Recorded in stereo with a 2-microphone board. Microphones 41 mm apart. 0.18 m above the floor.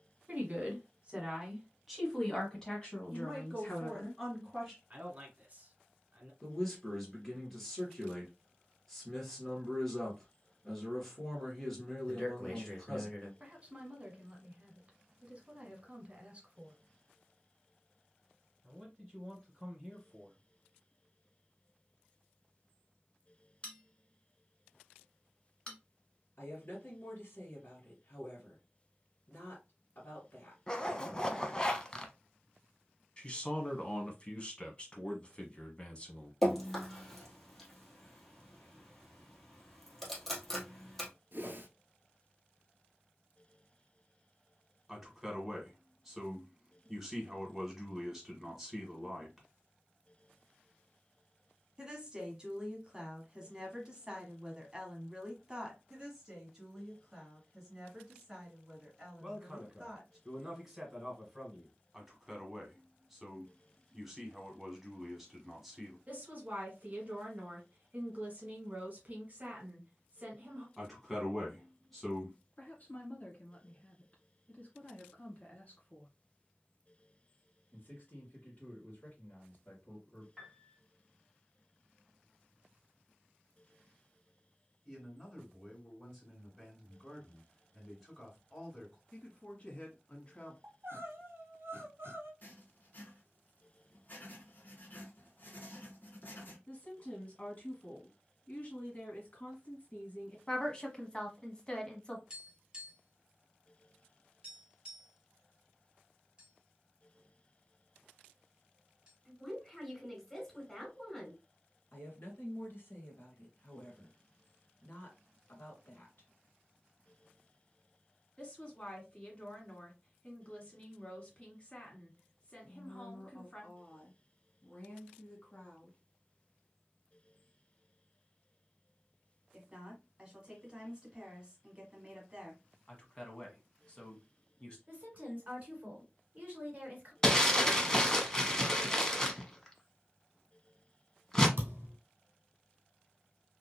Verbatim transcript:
Pretty good, said I. Chiefly architectural you drawings, might go however. For an unquestioned. I don't like this. I'm not... The whisper is beginning to circulate. Smith's number is up. As a reformer, he is merely the among those present. Perhaps my mother can let me have it. It is what I have come to ask for. Now, what did you want to come here for? I have nothing more to say about it, however. Not about that. She sauntered on a few steps toward the figure advancing along. I took that away, so you see how it was Julius did not see the light. To this day, Julia Cloud has never decided whether Ellen really thought. To this day, Julia Cloud has never decided whether Ellen well, really Conica, thought. We will not accept that offer from you. I took that away, so you see how it was Julius did not see. This was why Theodora North, in glistening rose-pink satin, sent him. I took that away, so. Perhaps my mother can let me have it. It is what I have come to ask for. In sixteen fifty-two, it was recognized by Pope Urban. He and another boy were once in an abandoned garden, and they took off all their clothes. He could forge ahead untrammeled. The symptoms are twofold. Usually there is constant sneezing. Robert shook himself and stood and so... I wonder how you can exist without one. I have nothing more to say about it, however. Not about that. This was why Theodora North, in glistening rose-pink satin, sent him home confronted. Ran through the crowd. If not, I shall take the diamonds to Paris and get them made up there. I took that away, so you... The symptoms are twofold. Usually there is...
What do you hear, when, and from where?
0.3 s a woman speaking: 40° right (ahead or behind), 1.7 m; by 4.1 s 45° left (ahead or behind), 1.9 m
3.1 s a woman speaking: 5° right (ahead or behind), 3 m
4.9 s a man speaking: 35° right (ahead or behind), 1.6 m
6.4 s a man speaking: centre (ahead or behind), 2 m
12.1 s a man speaking: 15° left (ahead or behind), 2 m
13.4 s a woman speaking: 30° right (ahead or behind), 1.2 m
18.6 s a man speaking: 10° left (ahead or behind), 2.0 m
23.6 s a bell: 25° left (ahead or behind), 1.7 m
26.4 s a woman speaking: 55° left (ahead or behind), 2.0 m
30.7 s a zipper: 20° left (ahead or behind), 0.6 m
33.2 s a man speaking: 25° left (ahead or behind), 1.1 m
36.4 s dripping: centre (ahead or behind), 1.6 m
41.3 s a whoosh: 50° right (ahead or behind), 0.6 m
44.9 s a man speaking: centre (ahead or behind), 1.6 m
51.8 s a woman speaking: 20° right (ahead or behind), 1.3 m
55.9 s a woman speaking: 15° right (ahead or behind), 2.5 m
59.2 s a man speaking: 5° right (ahead or behind), 1.5 m
61.9 s a man speaking: 5° right (ahead or behind), 1.3 m
66.1 s a woman speaking: 35° right (ahead or behind), 1.8 m
70.8 s a man speaking: centre (ahead or behind), 1.4 m
72.6 s a woman speaking: 40° left (ahead or behind), 1.7 m
77.7 s a man speaking: 35° left (ahead or behind), 2.0 m
80.4 s a piano: 10° right (ahead or behind), 1.7 m
84.8 s a man speaking: 15° left (ahead or behind), 2.0 m
89.1 s a man speaking: 35° left (ahead or behind), 1.4 m
90.6 s crying: 70° right (ahead or behind), 1.1 m
92.4 s writing: 45° left (ahead or behind), 1.6 m
96.7 s a woman speaking: 35° left (ahead or behind), 1.8 m
100.5 s a woman speaking: 20° left (ahead or behind), 1.0 m
102.3 s tapping: 25° right (ahead or behind), 2.5 m
109.2 s a woman speaking: 10° left (ahead or behind), 1.9 m
111.9 s a woman speaking: 55° left (ahead or behind), 1.9 m
118.4 s a woman speaking: 30° left (ahead or behind), 1.7 m
122.7 s a woman speaking: 25° left (ahead or behind), 1.3 m
129.5 s a woman speaking: 25° right (ahead or behind), 1.7 m
132.9 s a man speaking: 25° left (ahead or behind), 1.2 m
134.9 s a woman speaking: 35° right (ahead or behind), 2.5 m
137.2 s crumpling: 15° left (ahead or behind), 0.9 m
141.6 s a thud: 65° right (ahead or behind), 2 m